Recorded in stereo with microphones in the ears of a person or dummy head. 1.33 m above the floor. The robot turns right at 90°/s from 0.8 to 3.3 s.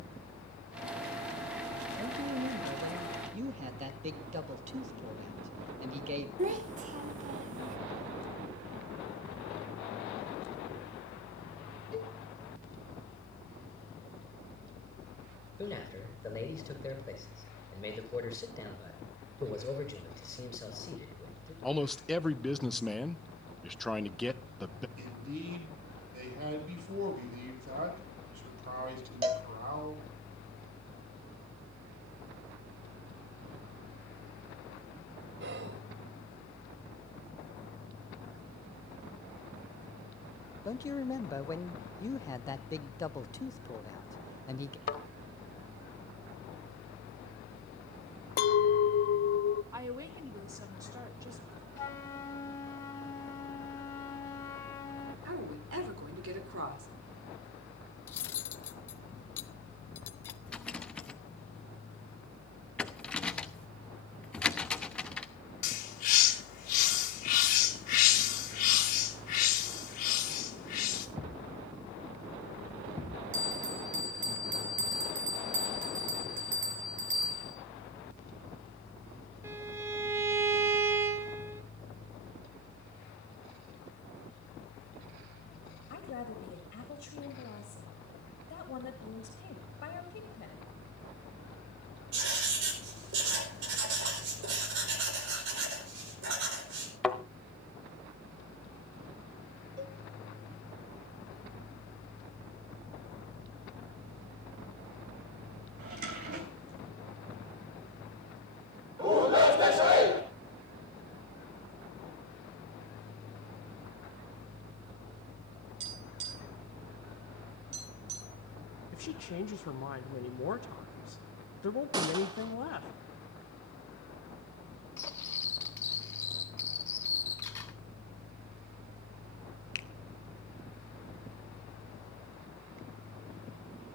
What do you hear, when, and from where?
2.0 s a man speaking: 160° right, 2 m; by 6.3 s 40° right, 2 m
6.4 s a child speaking: 45° right (ahead or behind), 1.0 m
11.9 s a cowbell: centre (ahead or behind), 2.5 m
15.6 s a man speaking: 15° left (ahead or behind), 5.5 m
21.6 s a man speaking: centre (ahead or behind), 0.7 m
25.0 s a man speaking: 55° right (ahead or behind), 6.5 m
29.2 s a cowbell: 30° right (ahead or behind), 1.9 m
35.4 s whispering: 55° right (ahead or behind), 0.6 m
40.6 s a man speaking: 10° left (ahead or behind), 0.6 m
44.9 s a thud: 50° left (ahead or behind), 2.5 m
48.4 s a clink: 50° left (ahead or behind), 0.6 m
49.7 s a woman speaking: 20° right (ahead or behind), 1.8 m
51.8 s a flute: 20° left (ahead or behind), 0.7 m
55.2 s a woman speaking: 85° right, 4 m
58.1 s cutlery clinking: 15° left (ahead or behind), 0.7 m
60.5 s a rattle: 5° left (ahead or behind), 0.9 m
65.6 s a bird: 45° left (ahead or behind), 2 m
71.2 s a thud: 10° right (ahead or behind), 2 m
73.3 s a bell: 50° right (ahead or behind), 4 m
79.4 s a violin: 15° right (ahead or behind), 0.8 m
85.9 s a woman speaking: 50° left (ahead or behind), 3 m
92.1 s writing: 70° right (ahead or behind), 4.5 m
97.0 s a thud: 5° left (ahead or behind), 1.2 m
99.8 s a cowbell: 20° right (ahead or behind), 1.3 m
105.8 s a drawer: 60° right (ahead or behind), 3.5 m
109.0 s a shout: 25° right (ahead or behind), 5 m
115.8 s tapping: 60° right (ahead or behind), 8.5 m
118.9 s a woman speaking: 75° left (ahead or behind), 1.1 m
121.9 s a gunshot: 25° right (ahead or behind), 0.8 m
125.0 s cutlery clinking: 15° left (ahead or behind), 1.3 m
129.8 s a finger snap: 25° left (ahead or behind), 0.5 m